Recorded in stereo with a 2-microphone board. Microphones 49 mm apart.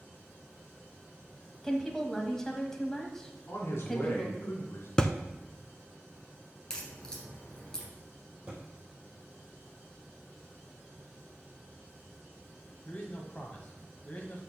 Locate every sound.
1.6 s a woman speaking: 10° left (ahead or behind), 1.2 m
3.5 s a man speaking: 50° left (ahead or behind), 2 m
5.0 s a thud: 15° left (ahead or behind), 0.6 m
6.7 s a crack: 15° left (ahead or behind), 1.9 m
8.5 s a thud: 20° right (ahead or behind), 4 m
12.8 s a man speaking: 30° left (ahead or behind), 1.2 m